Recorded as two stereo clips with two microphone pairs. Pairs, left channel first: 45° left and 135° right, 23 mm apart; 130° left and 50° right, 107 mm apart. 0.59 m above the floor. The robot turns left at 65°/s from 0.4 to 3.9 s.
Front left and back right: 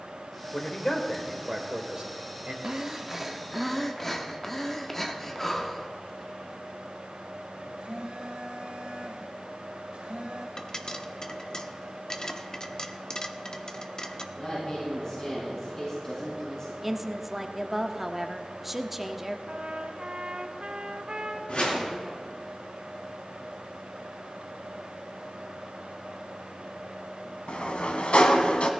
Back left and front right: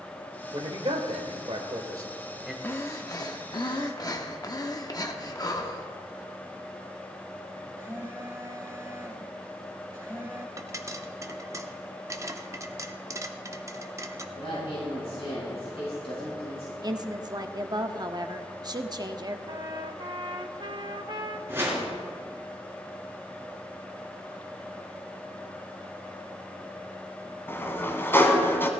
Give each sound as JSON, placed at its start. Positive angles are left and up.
{"t": 0.5, "sound": "a man speaking", "azimuth_deg": -10, "distance_m": 1.9}
{"t": 2.6, "sound": "breathing", "azimuth_deg": -170, "distance_m": 1.0}
{"t": 7.8, "sound": "a phone buzzing", "azimuth_deg": -110, "distance_m": 3.5}
{"t": 10.6, "sound": "a pop", "azimuth_deg": 0, "distance_m": 0.7}
{"t": 14.3, "sound": "a woman speaking", "azimuth_deg": 100, "distance_m": 5.5}
{"t": 16.8, "sound": "a woman speaking", "azimuth_deg": -60, "distance_m": 0.8}
{"t": 19.5, "sound": "a trumpet", "azimuth_deg": -95, "distance_m": 0.9}
{"t": 21.5, "sound": "a whoosh", "azimuth_deg": 20, "distance_m": 3.5}
{"t": 27.5, "sound": "a sliding door", "azimuth_deg": 65, "distance_m": 1.2}